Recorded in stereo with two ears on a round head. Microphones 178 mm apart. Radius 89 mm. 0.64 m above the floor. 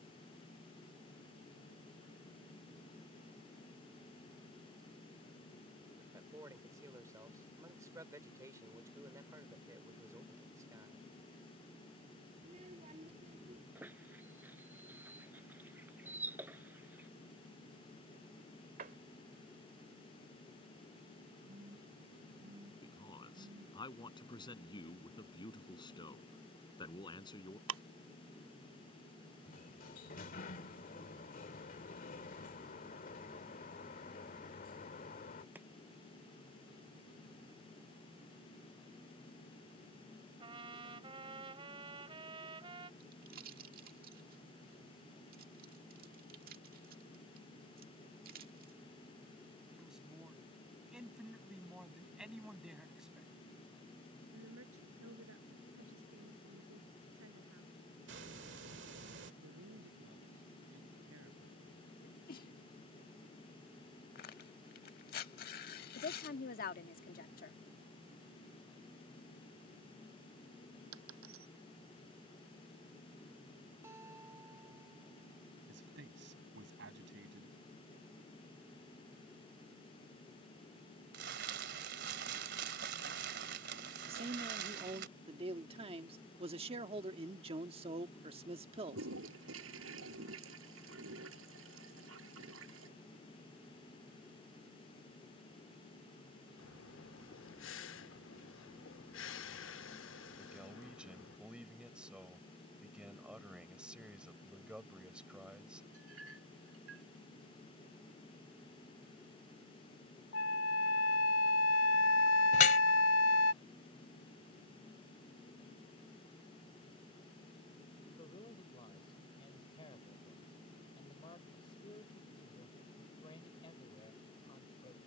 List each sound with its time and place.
6.0 s a man speaking: 15° right (ahead or behind)
12.4 s a child speaking: 35° right (ahead or behind)
13.8 s a squeak: 10° right (ahead or behind)
18.8 s a door slam: 45° right (ahead or behind)
21.4 s a phone buzzing: 50° right (ahead or behind)
22.8 s a man speaking: 25° left (ahead or behind)
27.7 s ticking: 75° right (ahead or behind)
29.4 s a sliding door: 45° left (ahead or behind)
35.5 s chopping: 10° right (ahead or behind)
40.4 s a trumpet: 25° right (ahead or behind)
43.0 s a pop: 50° right (ahead or behind)
49.7 s a man speaking: 5° right (ahead or behind)
54.3 s a woman speaking: 80° right
58.0 s a hiss: 65° right (ahead or behind)
59.4 s a man speaking: 80° right
62.0 s a sneeze: 50° left (ahead or behind)
64.2 s tearing paper: 50° left (ahead or behind)
66.0 s a woman speaking: 45° left (ahead or behind)
70.9 s a dropped coin: 80° right
73.8 s a guitar: 15° right (ahead or behind)
75.7 s a man speaking: 65° right (ahead or behind)
81.1 s crumpling: 60° right (ahead or behind)
84.1 s a man speaking: 30° right (ahead or behind)
88.9 s a toilet flushing: 80° right
96.6 s breathing: 70° left (ahead or behind)
100.4 s a man speaking: 5° right (ahead or behind)
105.9 s a clink: 80° right
110.3 s a flute: 65° left (ahead or behind)
112.5 s dripping: 40° left (ahead or behind)
118.2 s a man speaking: 25° left (ahead or behind)